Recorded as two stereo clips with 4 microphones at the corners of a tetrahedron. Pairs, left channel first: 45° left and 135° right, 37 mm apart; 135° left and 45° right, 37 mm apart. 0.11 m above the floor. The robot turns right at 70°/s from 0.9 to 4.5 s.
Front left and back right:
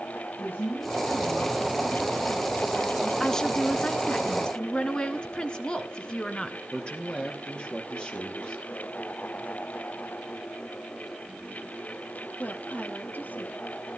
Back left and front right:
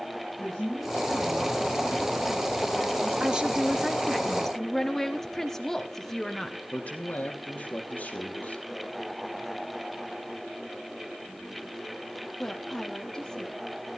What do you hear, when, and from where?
0.4 s a woman speaking: 60° left, 9.5 m; by 3.1 s 145° right, 9.5 m
3.2 s a woman speaking: 25° right, 1.3 m; by 6.6 s 70° left, 1.3 m
6.7 s a man speaking: 105° left, 3 m
12.4 s a woman speaking: 65° left, 2.5 m